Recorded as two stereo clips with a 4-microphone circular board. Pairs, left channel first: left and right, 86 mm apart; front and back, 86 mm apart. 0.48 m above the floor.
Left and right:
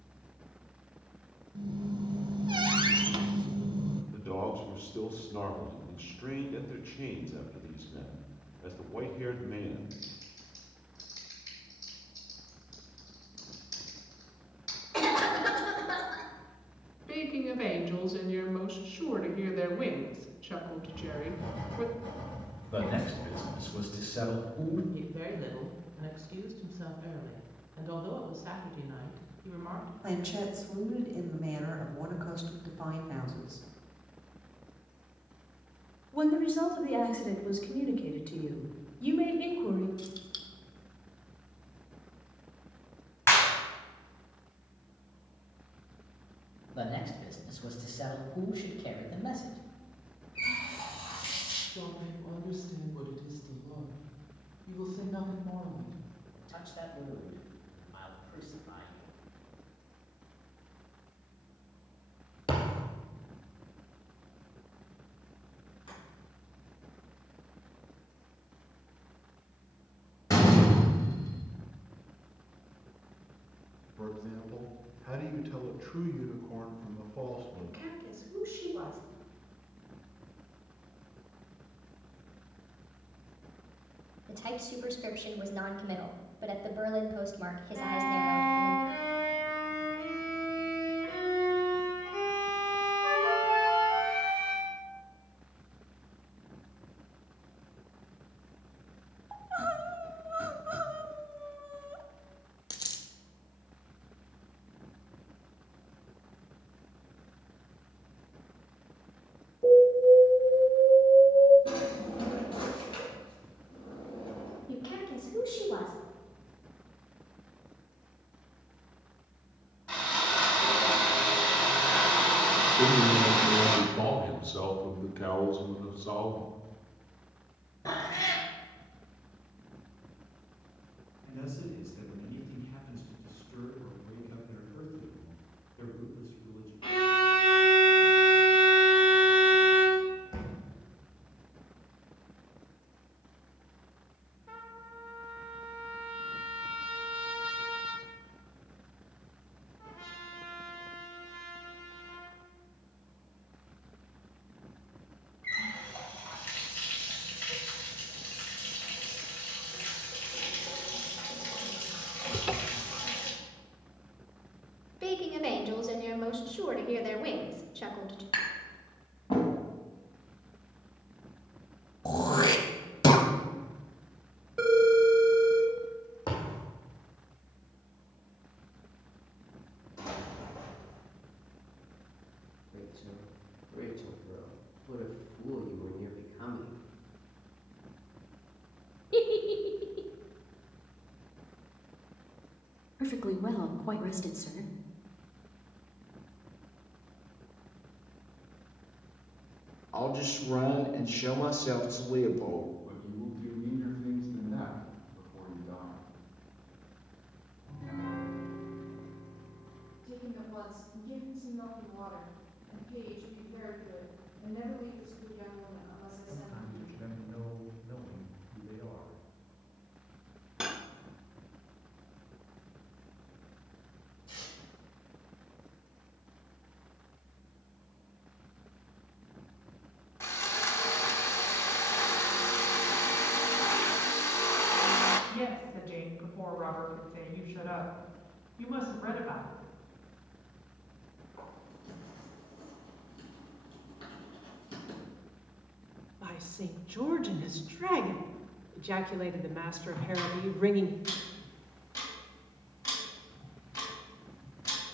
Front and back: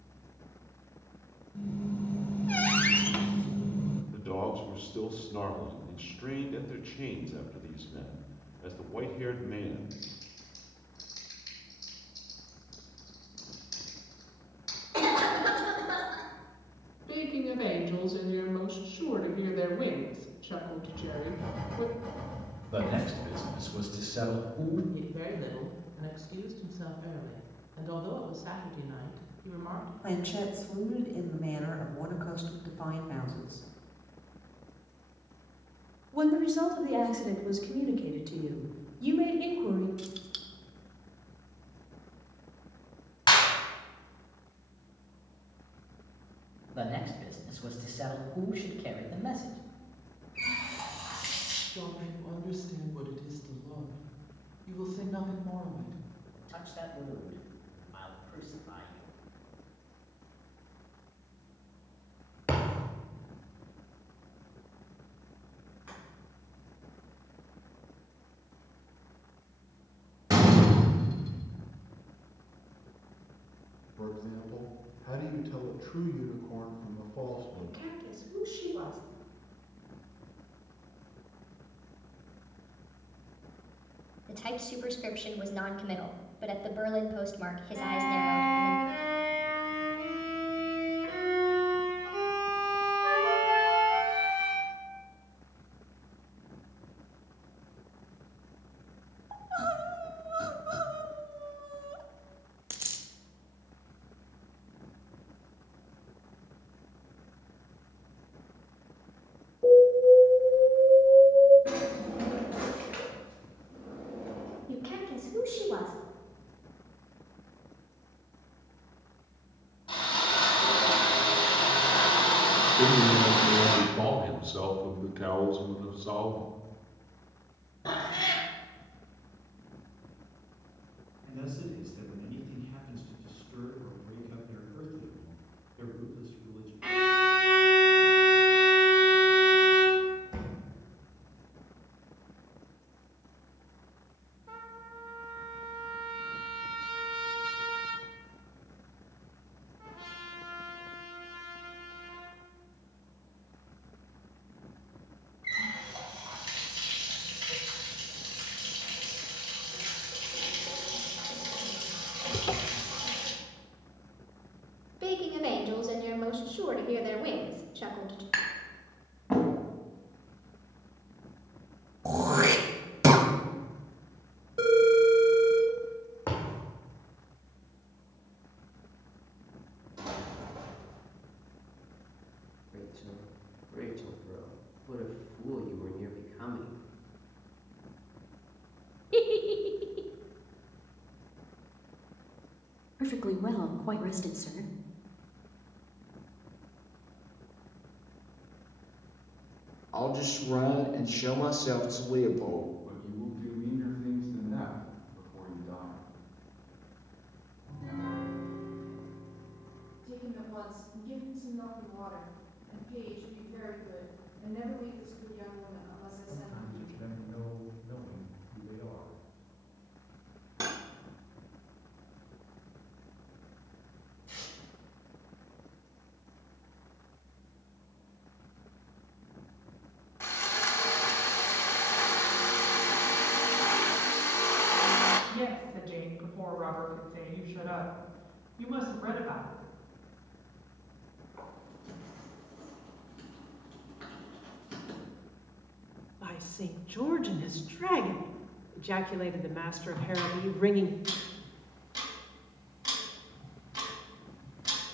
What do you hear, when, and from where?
1.6 s a squeak: 70° right, 0.6 m
4.1 s a man speaking: 60° left, 1.4 m
9.9 s typing on a keyboard: 50° left, 4 m
14.9 s a cough: straight behind, 2.5 m
17.1 s a woman speaking: 5° left, 2 m
20.9 s writing: 100° left, 3 m
22.7 s a man speaking: 155° left, 2 m
24.9 s a woman speaking: 150° right, 1.9 m
30.0 s a woman speaking: 35° right, 1.2 m
36.1 s a woman speaking: 160° left, 1.6 m
40.0 s keys jangling: 100° left, 0.8 m
43.3 s a clap: 30° left, 2 m
46.7 s a man speaking: 110° left, 2 m
50.4 s a running tap: 90° left, 2.5 m
51.7 s a woman speaking: 90° left, 1.9 m
56.4 s a man speaking: 70° left, 2.5 m
62.5 s a thud: 75° left, 1.9 m
65.9 s chopping: 105° left, 4.5 m
70.3 s a door slam: 140° left, 1.6 m
74.0 s a man speaking: 5° right, 1.6 m
77.5 s a woman speaking: 155° right, 2.5 m
84.3 s a woman speaking: 80° right, 0.8 m
87.8 s a violin: 140° left, 1.6 m
93.0 s a flute: 170° left, 2.5 m
99.3 s crying: 160° right, 0.5 m
102.7 s a dropped coin: 120° left, 0.8 m
109.6 s an alarm: 95° left, 3.5 m
111.7 s a drawer: 110° left, 3 m
114.7 s a woman speaking: 120° left, 2.5 m
119.9 s sawing: 15° left, 3.5 m
122.8 s a man speaking: 135° left, 1.3 m
127.8 s a cat meowing: 40° left, 1.5 m
131.2 s a man speaking: 145° left, 3.5 m
136.8 s a violin: 100° left, 1.5 m
140.3 s a thud: 135° left, 4.5 m
144.5 s a trumpet: 160° right, 1.2 m
149.8 s a trumpet: 140° left, 2.5 m
155.4 s a running tap: 155° left, 1.7 m
162.3 s a cupboard door: 10° right, 0.6 m
165.0 s a woman speaking: 175° left, 1.6 m
168.3 s tapping: 85° left, 2 m
172.1 s throat clearing: 125° left, 0.9 m
174.6 s a phone ringing: 170° right, 1.5 m
176.3 s a thud: 70° left, 3 m
180.0 s an explosion: 145° left, 3 m
182.7 s a woman speaking: 85° left, 2.5 m
189.1 s a giggle: 75° left, 0.9 m
193.0 s a woman speaking: 45° left, 1.0 m
199.9 s a man speaking: 40° left, 1.2 m
202.8 s a man speaking: 70° left, 4 m
207.6 s a piano: 45° left, 4 m
210.0 s a woman speaking: 130° left, 4 m
216.3 s a man speaking: 35° left, 2.5 m
220.6 s cutlery clinking: 165° right, 0.6 m
224.3 s tearing paper: 70° left, 3 m
230.2 s sawing: 45° left, 0.6 m
235.3 s a woman speaking: 150° left, 3.5 m
241.4 s writing: 100° left, 4 m
246.2 s a woman speaking: 45° right, 0.7 m
249.9 s ticking: 140° left, 3 m